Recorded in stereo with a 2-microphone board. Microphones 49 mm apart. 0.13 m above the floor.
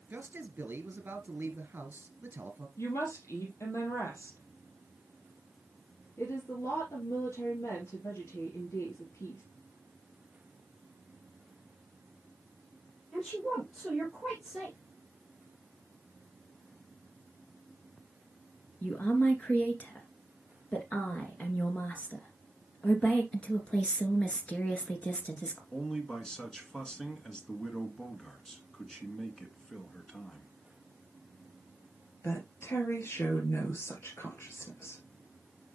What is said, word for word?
Just as Billy was about to leave the house, the telephone... You must eat and then rest. It is the lot of military men to vegetate in days of peace. And she won't, so you're quite safe. You are my creator, but I am your master. Obey until a place so mysteriously distant is... Only by such fussing as the widow Bogart's could she make it fill her time. But Terry showed no such consciousness.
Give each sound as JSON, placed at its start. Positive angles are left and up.
{"t": 0.1, "sound": "a man speaking", "side_deg": -40, "distance_m": 1.8}
{"t": 2.8, "sound": "a woman speaking", "side_deg": 70, "distance_m": 4.0}
{"t": 6.2, "sound": "a woman speaking", "side_deg": 65, "distance_m": 3.0}
{"t": 13.1, "sound": "a woman speaking", "side_deg": 5, "distance_m": 3.0}
{"t": 18.8, "sound": "a woman speaking", "side_deg": 30, "distance_m": 2.0}
{"t": 23.3, "sound": "a woman speaking", "side_deg": 25, "distance_m": 1.7}
{"t": 25.7, "sound": "a man speaking", "side_deg": 15, "distance_m": 1.7}
{"t": 32.2, "sound": "a woman speaking", "side_deg": 55, "distance_m": 2.5}